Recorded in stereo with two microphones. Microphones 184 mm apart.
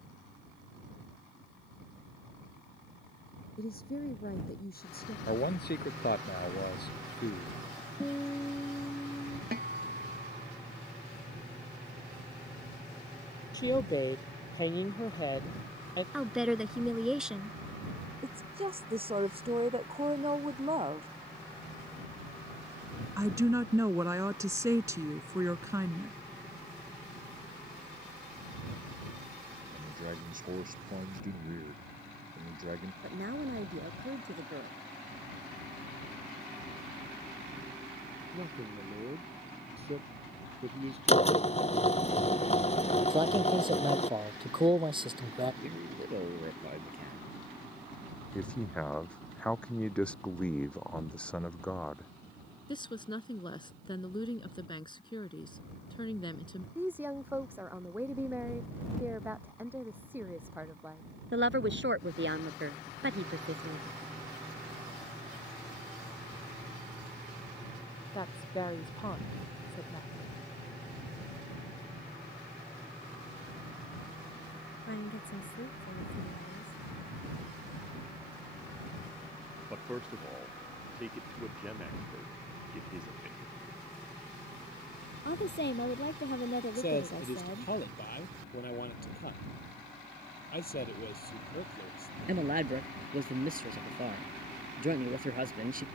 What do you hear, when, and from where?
3.6 s a woman speaking: 55° left (ahead or behind)
5.3 s a man speaking: 60° left (ahead or behind)
8.0 s a guitar: 15° left (ahead or behind)
9.5 s a guitar: 55° right (ahead or behind)
13.5 s a woman speaking: 20° left (ahead or behind)
16.1 s a woman speaking: 5° right (ahead or behind)
18.2 s a woman speaking: 30° right (ahead or behind)
23.2 s a woman speaking: 15° right (ahead or behind)
29.7 s a man speaking: 45° right (ahead or behind)
33.0 s a woman speaking: 75° right (ahead or behind)
38.3 s a man speaking: 35° right (ahead or behind)
41.1 s a drill: 35° left (ahead or behind)
43.1 s a man speaking: 25° right (ahead or behind)
45.6 s a man speaking: 50° right (ahead or behind)
48.3 s a man speaking: 5° left (ahead or behind)
52.7 s a woman speaking: 25° left (ahead or behind)
56.8 s a woman speaking: 10° right (ahead or behind)
61.3 s a woman speaking: 85° right
68.1 s a woman speaking: 25° left (ahead or behind)
74.9 s a woman speaking: 85° left
79.7 s a man speaking: 5° right (ahead or behind)
85.2 s a woman speaking: 70° left (ahead or behind)
86.8 s a man speaking: 55° left (ahead or behind)
92.3 s a man speaking: 50° right (ahead or behind)